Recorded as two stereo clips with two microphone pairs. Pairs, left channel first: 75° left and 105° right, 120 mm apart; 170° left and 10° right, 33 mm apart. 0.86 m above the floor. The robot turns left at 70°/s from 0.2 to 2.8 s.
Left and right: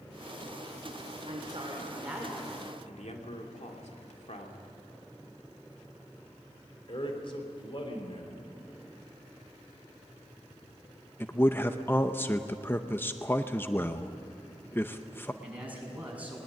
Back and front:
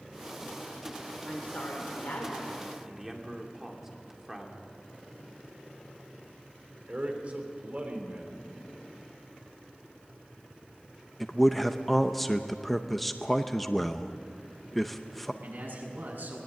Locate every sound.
1.3 s a woman speaking: 130° right, 3 m; by 2.6 s 135° left, 3 m
2.9 s a man speaking: 60° left, 2.5 m
6.9 s a man speaking: 30° left, 3.5 m
11.2 s a man speaking: 90° left, 0.7 m
15.4 s a man speaking: 30° right, 6.5 m